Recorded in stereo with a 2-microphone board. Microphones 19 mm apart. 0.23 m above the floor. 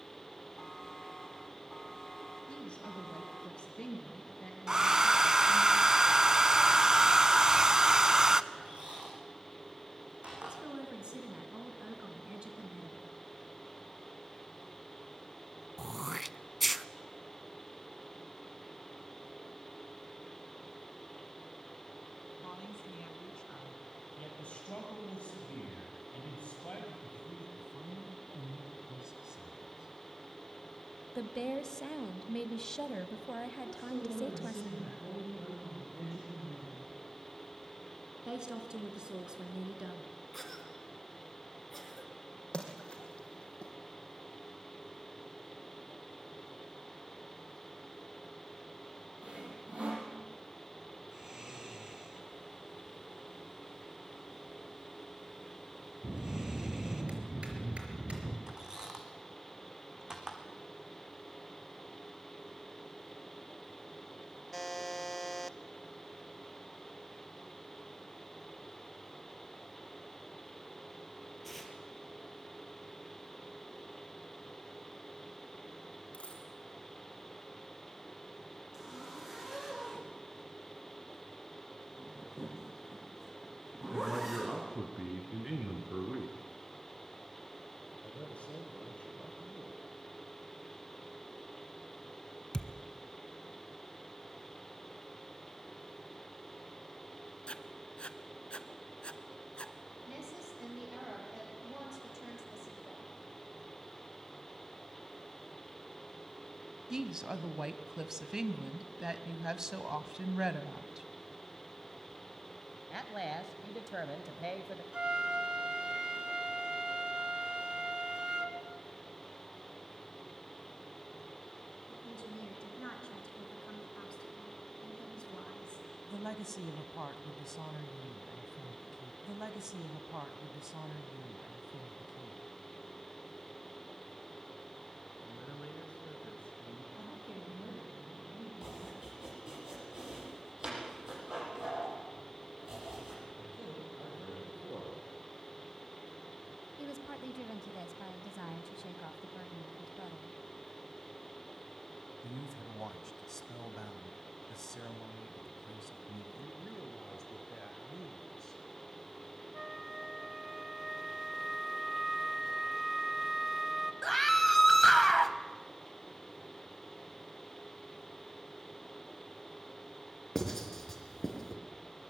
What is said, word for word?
The bare sound made me shudder before I had time to say to myself, "Faced often with the sauce when nearly done." In England for a week. I've never said much about you. Nessus and the Arab at once returned to the citadel. These are the White Cliffs of England that you have so often read about. At last, he determined to pay for the... The legacy of a part would dishonor you, and offend the king. The legacy of a part would dishonor you, and offend the king. He was partly driven to this by a desire to shake off the burden of his brother. The youth had watched, spellbound, the ceremony of the place of meeting. You realize what that means.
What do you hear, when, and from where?
0.6 s a buzzer: 15° left (ahead or behind), 2 m
2.5 s a woman speaking: 50° left (ahead or behind), 4 m
4.7 s a hair dryer: 35° right (ahead or behind), 0.7 m
8.5 s a squeak: 85° right, 9 m
10.4 s a woman speaking: 55° right (ahead or behind), 2.5 m
15.8 s throat clearing: centre (ahead or behind), 0.5 m
22.4 s a woman speaking: 40° left (ahead or behind), 2.5 m
24.2 s a man speaking: 70° left (ahead or behind), 7 m
27.6 s a woman speaking: 40° right (ahead or behind), 1.8 m
31.1 s a woman speaking: 20° left (ahead or behind), 1.0 m
33.6 s a woman speaking: 15° right (ahead or behind), 7 m
38.2 s a woman speaking: 45° right (ahead or behind), 2.5 m
40.3 s a cough: 5° left (ahead or behind), 3.5 m
42.5 s a splash: 55° left (ahead or behind), 4 m
49.2 s sawing: 75° right (ahead or behind), 5 m
51.1 s snoring: 30° right (ahead or behind), 2.5 m
56.0 s a bell: 70° right (ahead or behind), 4 m
58.5 s a squeak: 35° right (ahead or behind), 3 m
64.5 s a buzzer: 5° left (ahead or behind), 0.6 m
71.4 s tearing paper: centre (ahead or behind), 3.5 m
76.1 s a dropped coin: 85° left, 5.5 m
78.7 s a zipper: 20° right (ahead or behind), 7.5 m
83.9 s a man speaking: 25° right (ahead or behind), 3 m
88.0 s a man speaking: 75° left (ahead or behind), 5 m
92.5 s a thud: 30° left (ahead or behind), 1.1 m
97.5 s writing: 65° left (ahead or behind), 0.9 m
100.1 s a woman speaking: 25° right (ahead or behind), 5.5 m
106.9 s a woman speaking: 35° right (ahead or behind), 1.1 m
112.9 s a man speaking: centre (ahead or behind), 1.0 m
114.9 s a flute: 55° right (ahead or behind), 1.7 m
121.9 s a woman speaking: 50° left (ahead or behind), 3.5 m
126.1 s a woman speaking: 10° left (ahead or behind), 1.1 m
129.2 s a woman speaking: 30° right (ahead or behind), 1.3 m
135.2 s a man speaking: 60° left (ahead or behind), 3 m
136.9 s a woman speaking: 35° right (ahead or behind), 6 m
138.6 s chopping: 45° right (ahead or behind), 7 m
143.4 s a man speaking: 55° right (ahead or behind), 8 m
146.8 s a woman speaking: 15° left (ahead or behind), 1.1 m
152.2 s a man speaking: 15° left (ahead or behind), 1.3 m
156.3 s a man speaking: 20° left (ahead or behind), 3.5 m
159.5 s a flute: 20° right (ahead or behind), 0.7 m
164.0 s a scream: 5° left (ahead or behind), 1.0 m
170.3 s writing: 15° left (ahead or behind), 3.5 m